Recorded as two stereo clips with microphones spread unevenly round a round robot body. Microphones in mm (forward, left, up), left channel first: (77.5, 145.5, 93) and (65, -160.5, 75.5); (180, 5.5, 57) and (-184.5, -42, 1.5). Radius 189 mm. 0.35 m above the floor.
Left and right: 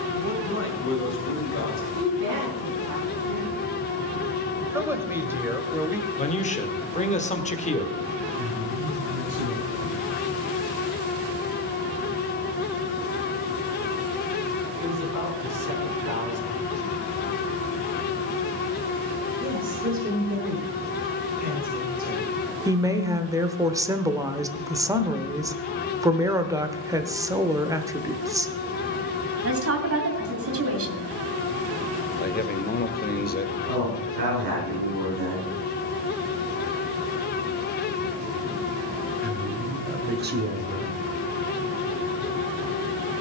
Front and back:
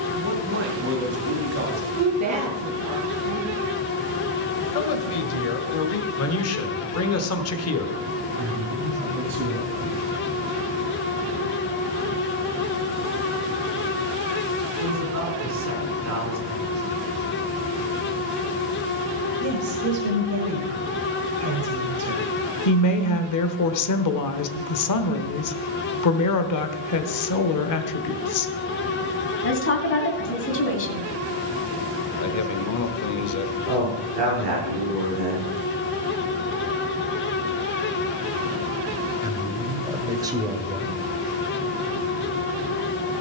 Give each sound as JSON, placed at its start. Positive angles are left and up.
{"t": 0.1, "sound": "a man speaking", "azimuth_deg": 135, "distance_m": 3.0}
{"t": 2.0, "sound": "a woman speaking", "azimuth_deg": -130, "distance_m": 5.5}
{"t": 4.7, "sound": "a woman speaking", "azimuth_deg": -10, "distance_m": 1.6}
{"t": 6.2, "sound": "a man speaking", "azimuth_deg": 35, "distance_m": 1.3}
{"t": 8.4, "sound": "a man speaking", "azimuth_deg": -135, "distance_m": 3.5}
{"t": 14.8, "sound": "a man speaking", "azimuth_deg": 135, "distance_m": 3.0}
{"t": 19.4, "sound": "a woman speaking", "azimuth_deg": -145, "distance_m": 1.5}
{"t": 22.6, "sound": "a woman speaking", "azimuth_deg": -20, "distance_m": 1.1}
{"t": 29.4, "sound": "a woman speaking", "azimuth_deg": -50, "distance_m": 2.5}
{"t": 32.2, "sound": "a man speaking", "azimuth_deg": 35, "distance_m": 1.0}
{"t": 33.7, "sound": "a man speaking", "azimuth_deg": -115, "distance_m": 5.0}
{"t": 39.2, "sound": "a man speaking", "azimuth_deg": -110, "distance_m": 1.5}